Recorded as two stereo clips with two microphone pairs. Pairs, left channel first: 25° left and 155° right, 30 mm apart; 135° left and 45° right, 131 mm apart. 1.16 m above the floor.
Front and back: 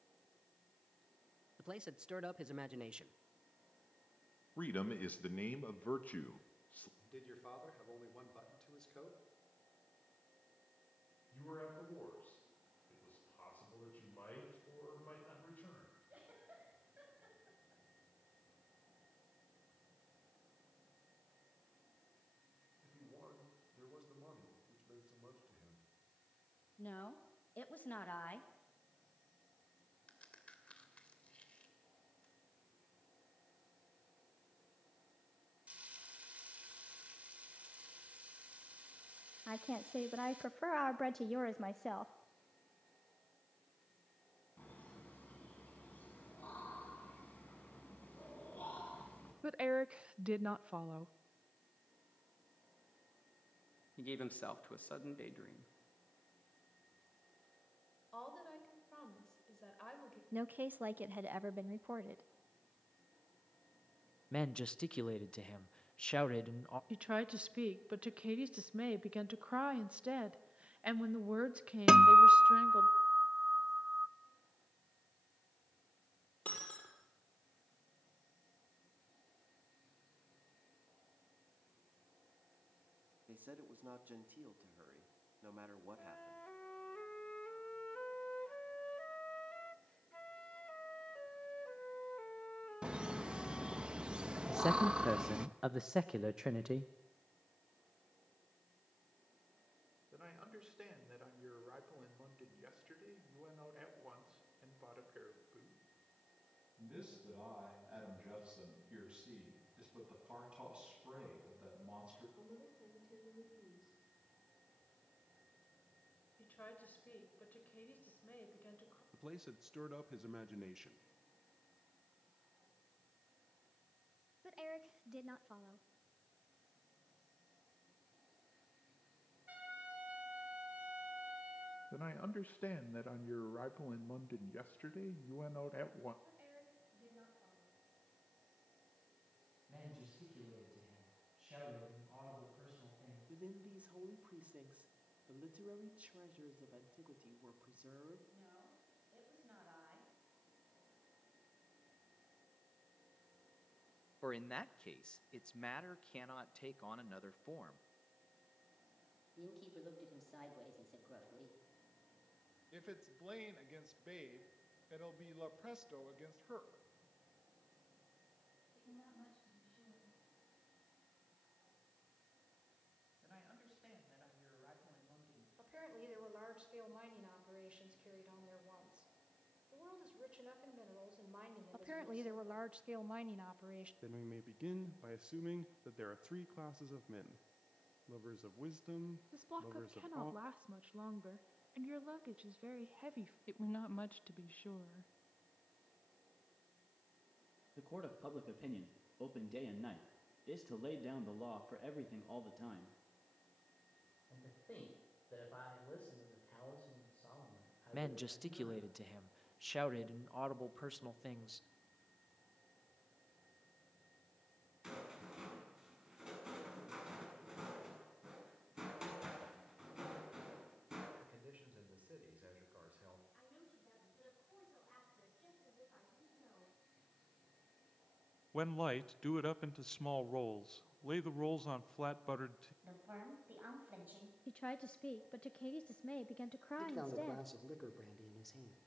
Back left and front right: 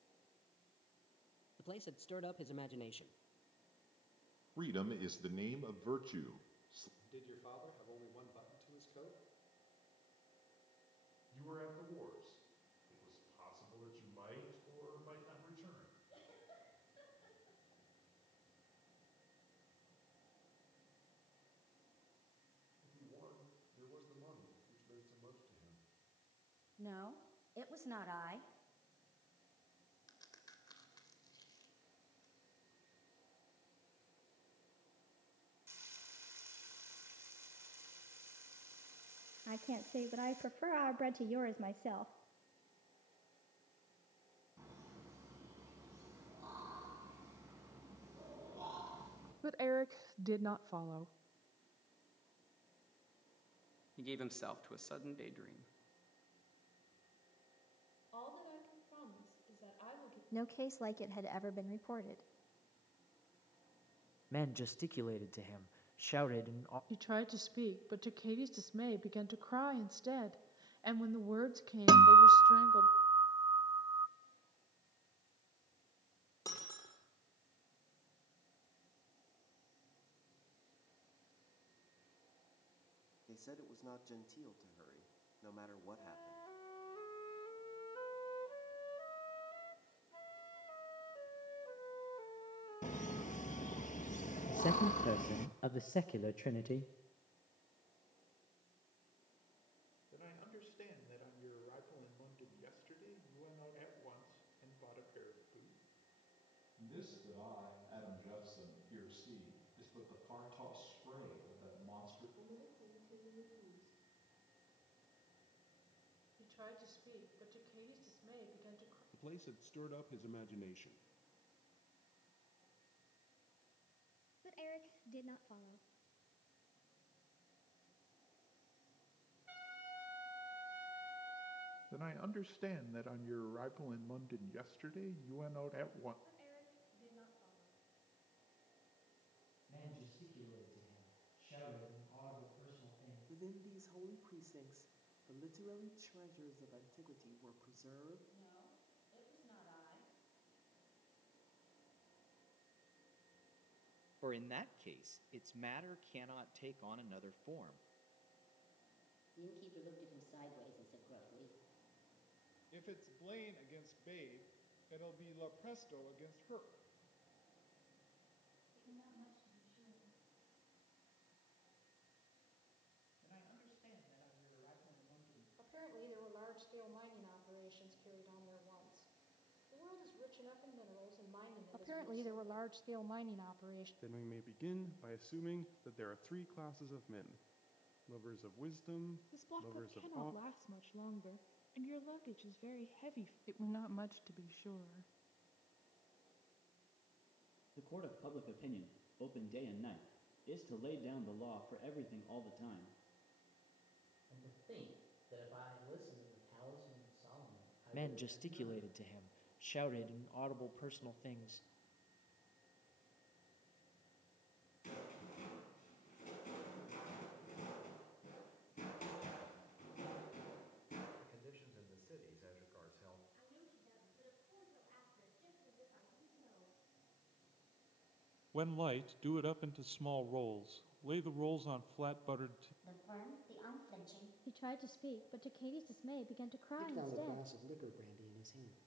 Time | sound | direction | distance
1.6 | a man speaking | 165° left | 0.7 m
4.6 | a man speaking | 5° left | 1.1 m
7.0 | a man speaking | 100° left | 4.5 m
11.3 | a man speaking | 15° left | 6 m
16.1 | a giggle | 175° right | 7 m
22.8 | a man speaking | 85° right | 6 m
26.8 | a woman speaking | 25° left | 1.7 m
30.1 | a crack | 75° left | 2.5 m
35.7 | frying | 115° right | 2 m
39.5 | a woman speaking | 50° right | 0.6 m
44.6 | laughter | 25° left | 9 m
49.4 | a woman speaking | 100° right | 0.5 m
54.0 | a man speaking | 50° left | 1.3 m
58.1 | a woman speaking | 100° left | 5 m
60.3 | a woman speaking | 150° right | 0.7 m
64.3 | a man speaking | 70° left | 0.7 m
66.9 | a woman speaking | 100° right | 0.9 m
71.9 | a guitar | 95° right | 0.5 m
76.5 | breaking glass | 70° left | 6 m
83.3 | a man speaking | 160° right | 1.8 m
86.0 | a flute | 85° left | 0.9 m
92.8 | laughter | 155° left | 1.0 m
94.5 | a man speaking | 145° left | 0.6 m
100.1 | a man speaking | 145° left | 3.5 m
106.8 | a man speaking | 95° right | 9.5 m
112.4 | a woman speaking | 65° right | 4 m
116.4 | a woman speaking | 15° left | 4.5 m
119.1 | a man speaking | 140° left | 0.9 m
124.4 | a woman speaking | 140° left | 1.2 m
129.5 | a trumpet | 120° right | 8.5 m
131.9 | a man speaking | 40° left | 0.9 m
136.2 | a woman speaking | 130° right | 8 m
139.7 | a man speaking | 140° left | 9.5 m
143.3 | a woman speaking | 110° right | 2.5 m
148.3 | a woman speaking | 175° right | 5.5 m
154.2 | a man speaking | 25° right | 0.7 m
159.4 | a woman speaking | 115° left | 3 m
162.7 | a woman speaking | 145° left | 1.8 m
168.8 | a woman speaking | 25° right | 7 m
173.2 | a man speaking | 135° left | 7 m
175.6 | a woman speaking | 95° right | 4.5 m
181.7 | a woman speaking | 100° right | 1.2 m
184.0 | a man speaking | 145° right | 0.8 m
189.3 | a woman speaking | 165° left | 0.7 m
193.5 | a woman speaking | 65° left | 0.7 m
197.8 | a man speaking | 120° left | 1.6 m
204.3 | a man speaking | 5° right | 5 m
207.9 | a man speaking | 125° left | 0.8 m
214.8 | a rattle | 145° left | 7.5 m
221.2 | a man speaking | 120° right | 5 m
223.3 | a woman speaking | 45° right | 10 m
228.5 | a man speaking | 35° right | 0.7 m
232.8 | a woman speaking | 165° right | 6.5 m
234.5 | a woman speaking | 80° left | 0.8 m
236.8 | a man speaking | 55° right | 2.5 m